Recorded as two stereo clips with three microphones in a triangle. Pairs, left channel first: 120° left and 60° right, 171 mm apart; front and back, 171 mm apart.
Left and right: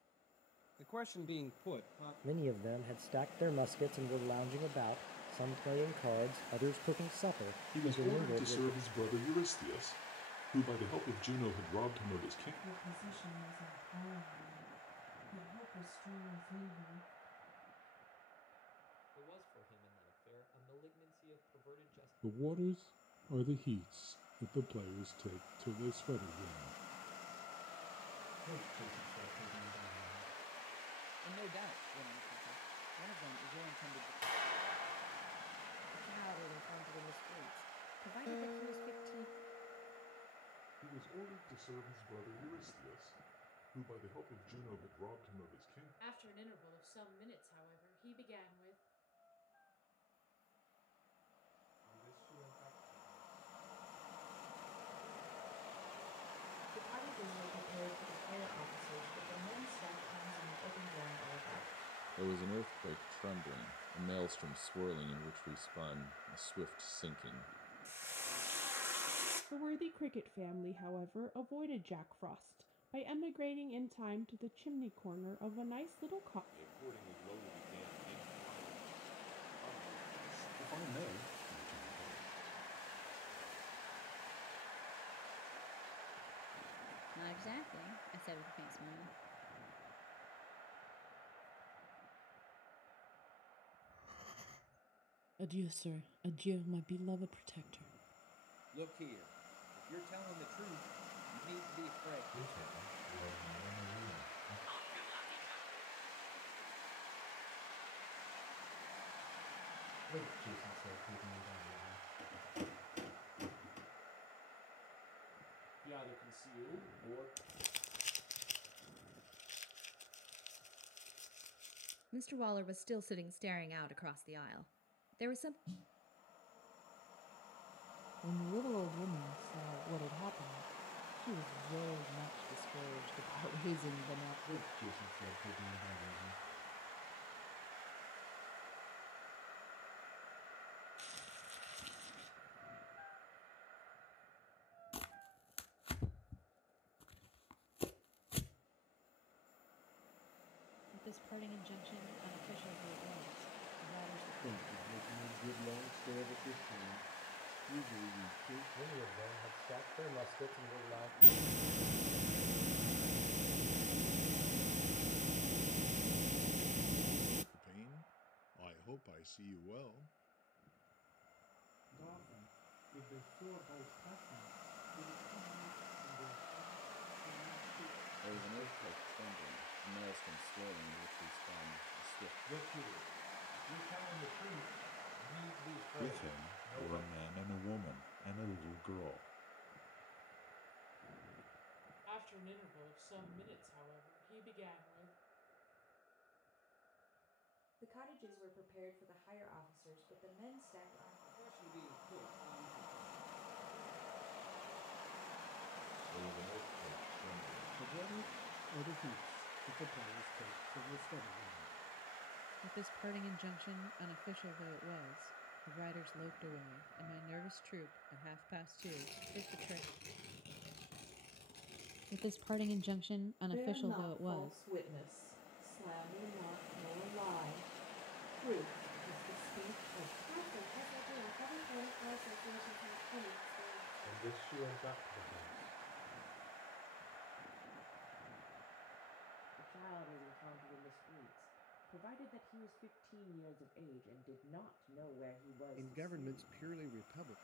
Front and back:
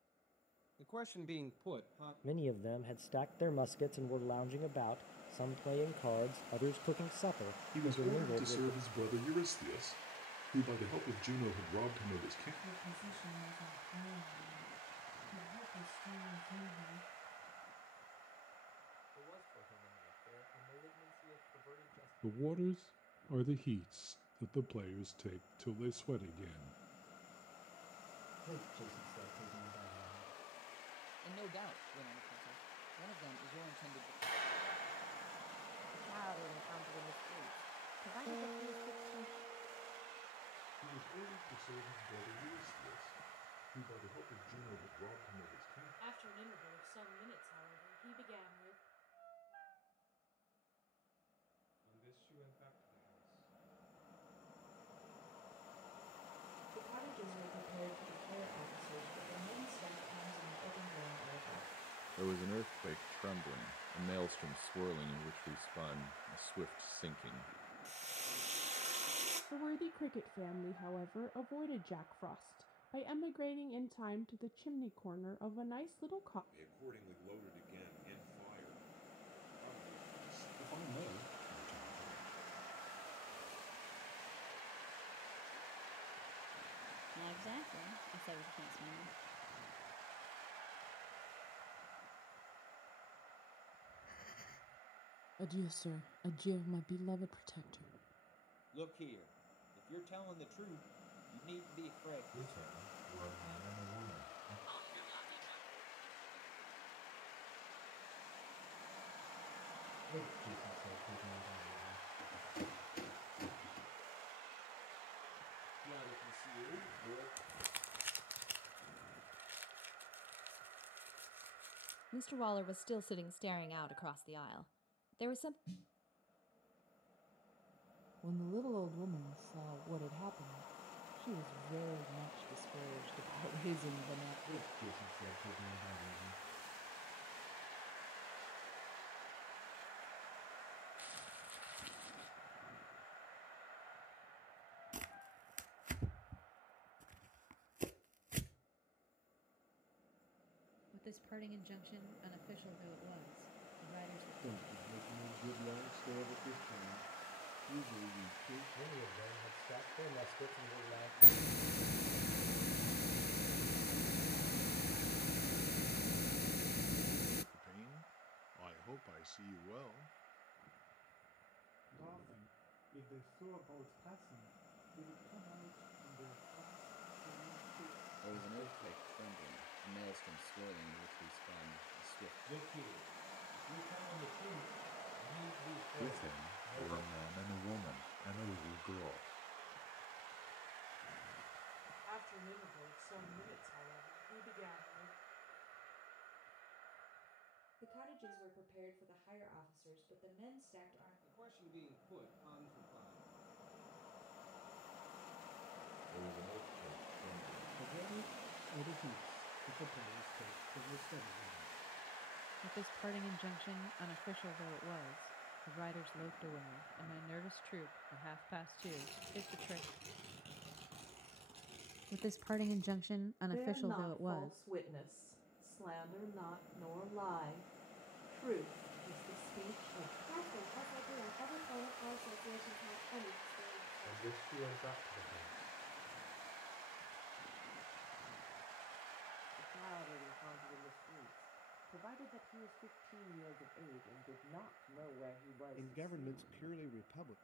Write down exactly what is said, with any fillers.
The question being put... Uh, Many of them had stacked their muskets and were lounging about, some playing cards, others cooking supper. He was ordered to serve his brother Eurystheus, who by the help of Juno had robbed him of his kingdom. Your position was appalling. Your hope was strong within him. There was for him in the affair a malignancy of perverted justice. The waters are the heats that the players take till they sweat again. And no doubt, went on the princess, one of them is your intended... How they encountered in the streets, provided that he was fifteen... He was ordered to serve his brother Eurystheus, who by the help of Juno had robbed him of his kingdom. After an interval of some minutes, however, he began with... On this you in fact The party was prepared for the air officers, but the main staff comes in the open ground over. There was an earthquake trembling, a maelstrom swirling in which we spun, a swift sinking. The worthy Cricket family, however, avoided Jack Frost by emigrating in time to the chimney corner of a nice little cottage. They accordingly loaded again in fire. If I may, Not exactly, I said with a faint smile. Adieu, sir. Adieu, my beloved protector. Look here. If you're telling the truth, you need to be afraid. Wait, Jesus said, taking me down. You either concealed or... Mister Waller was still sitting staring out across the aisle. There was some... When the little old woman saw what had happened, she was very much discouraged about raising the net. This, Jason said, taking me down. With this parting injunction, unofficial though it was, the riders were think of making a good long stay of it this time. Usually we two, many of them had stacked their muskets and were laughing. Pain, I hope I see you well. Dolphin, if they saw both passing, they would come out and they There was an earthquake trembling, a maelstrom swirling in which we spun, a swift... Look here, if you're telling the truth, you need to be afraid. With him were a man and a woman and a little girl. After an interval of some minutes, however, he began with... The cottages were prepared for the higher officers, but the men stacked on... The question being put on the There was an earthquake trembling. The water or the heats that the players take till they sweat again. With this parting injunction, unofficial though it was, the riders loped away, and my nervous troop, at half past two, hit the trail. With this parting injunction, unofficial though it was, false witness, slander not nor lie. Truth is the speech of Captain Captain and Public Protocol Association has any experience. And this she went back to the house. The child was encountered in the streets, provided that he was fifteen years of age and did not know where he was. In governments purely republican.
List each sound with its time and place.
0.8 s a man speaking: 30° left, 0.8 m; by 2.1 s 150° left, 1.2 m
2.2 s a man speaking: 35° right, 0.5 m
7.7 s a man speaking: 170° left, 2 m
12.6 s a woman speaking: 170° left, 7 m
19.1 s a man speaking: 75° left, 3 m
22.2 s a man speaking: 95° right, 0.5 m
28.4 s a man speaking: 65° right, 4 m
31.2 s a man speaking: 45° right, 1.0 m
34.2 s a clap: 25° right, 5 m
35.9 s a woman speaking: 100° left, 1.1 m
38.3 s a guitar: 115° left, 0.8 m
40.8 s a man speaking: 25° left, 2.5 m
46.0 s a woman speaking: 135° left, 4 m
51.9 s a man speaking: 165° right, 7.5 m
56.8 s a woman speaking: 135° right, 4.5 m
62.2 s a man speaking: 105° right, 0.6 m
67.8 s frying: 135° right, 1.6 m
69.5 s a woman speaking: 50° right, 0.6 m
76.5 s a man speaking: 170° left, 2.5 m
80.6 s a man speaking: 40° left, 2.0 m
87.2 s a woman speaking: 135° left, 0.7 m
93.8 s breathing: 10° right, 1.1 m
95.4 s a woman speaking: 60° right, 0.6 m
98.7 s a man speaking: 45° right, 1.5 m
102.3 s a man speaking: 125° left, 6.5 m
104.7 s whispering: 5° left, 0.5 m
110.1 s a man speaking: 150° right, 5.5 m
112.2 s a rattle: 20° right, 2 m
115.8 s a man speaking: 175° right, 7.5 m
117.4 s crumpling: 105° left, 0.7 m
122.1 s a woman speaking: 60° right, 0.7 m
125.7 s a snare drum: straight ahead, 4.5 m
128.2 s a woman speaking: 155° left, 1.0 m
134.4 s a man speaking: 175° left, 9.5 m
141.0 s crumpling: 100° right, 1.4 m
144.9 s tearing paper: 165° left, 0.7 m
150.9 s a woman speaking: 165° left, 1.2 m
154.4 s a man speaking: 175° right, 1.7 m
158.8 s a man speaking: 20° left, 4.5 m
161.2 s a hiss: 15° right, 0.6 m
167.5 s a man speaking: 95° left, 0.8 m
171.9 s a man speaking: 130° left, 2.5 m
178.2 s a man speaking: 20° right, 1.2 m
182.5 s a man speaking: 140° right, 5 m
186.0 s a man speaking: 70° left, 1.3 m
192.1 s a woman speaking: 105° right, 4 m
197.8 s a woman speaking: 135° right, 3.5 m
201.2 s a man speaking: 125° left, 6.5 m
206.1 s a man speaking: 160° left, 5 m
207.8 s a man speaking: 165° right, 1.1 m
212.6 s a woman speaking: 80° right, 0.6 m
218.8 s tearing paper: 130° left, 3.5 m
222.1 s a woman speaking: 110° right, 0.6 m
223.5 s a woman speaking: 100° right, 3.5 m
230.3 s a woman speaking: 65° right, 3.5 m
234.1 s a man speaking: 70° left, 2.5 m
239.6 s a woman speaking: 100° left, 1.9 m
245.8 s a man speaking: 40° right, 0.6 m